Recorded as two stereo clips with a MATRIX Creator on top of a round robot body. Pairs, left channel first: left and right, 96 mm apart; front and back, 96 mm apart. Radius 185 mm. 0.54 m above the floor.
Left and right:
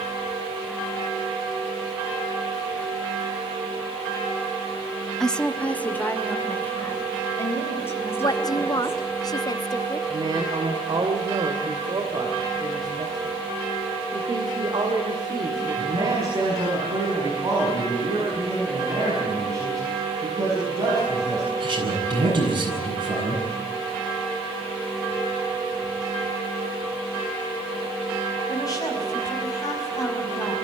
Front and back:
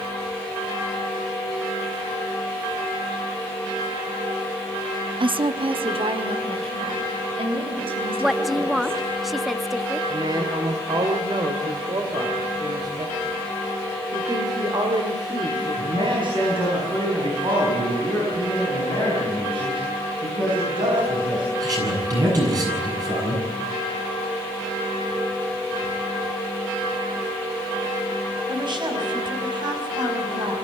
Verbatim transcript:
I saw Percy driving up in a cab, and looked. What do you want? She said stiffly. A man almost always knows his forefather and respects him. He thinks he already sees his The man stands up for the equality of European and American nations because it does possess. I should not dare do this, dear father. On a shelf, you took a half-pound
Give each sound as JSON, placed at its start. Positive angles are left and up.
{"t": 5.2, "sound": "a woman speaking", "azimuth_deg": 175, "distance_m": 1.1}
{"t": 8.2, "sound": "a woman speaking", "azimuth_deg": 90, "distance_m": 1.3}
{"t": 10.1, "sound": "a man speaking", "azimuth_deg": -135, "distance_m": 2.5}
{"t": 15.8, "sound": "a man speaking", "azimuth_deg": -145, "distance_m": 5.5}
{"t": 21.6, "sound": "a man speaking", "azimuth_deg": -130, "distance_m": 7.5}
{"t": 28.5, "sound": "a woman speaking", "azimuth_deg": 140, "distance_m": 6.0}